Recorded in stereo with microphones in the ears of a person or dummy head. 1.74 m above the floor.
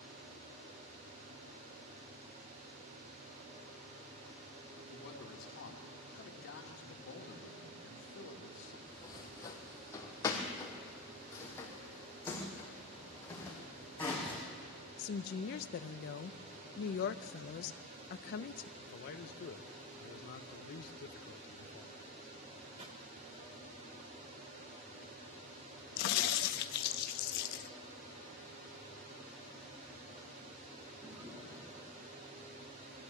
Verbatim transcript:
Whether it's hot, cut it down to the boulder and fill it with soup. Some juniors that I know, New York fellows, are coming to... The light is good. It is not the least difficult to follow.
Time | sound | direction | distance
4.8 | a man speaking | 75° left (ahead or behind) | 2.5 m
8.9 | footsteps | 25° left (ahead or behind) | 3 m
15.0 | a woman speaking | 50° left (ahead or behind) | 0.5 m
18.8 | a man speaking | 55° left (ahead or behind) | 0.8 m
22.8 | a pop | 30° right (ahead or behind) | 1.3 m
26.0 | a crack | 50° left (ahead or behind) | 0.7 m
31.0 | a drawer | 15° right (ahead or behind) | 2.5 m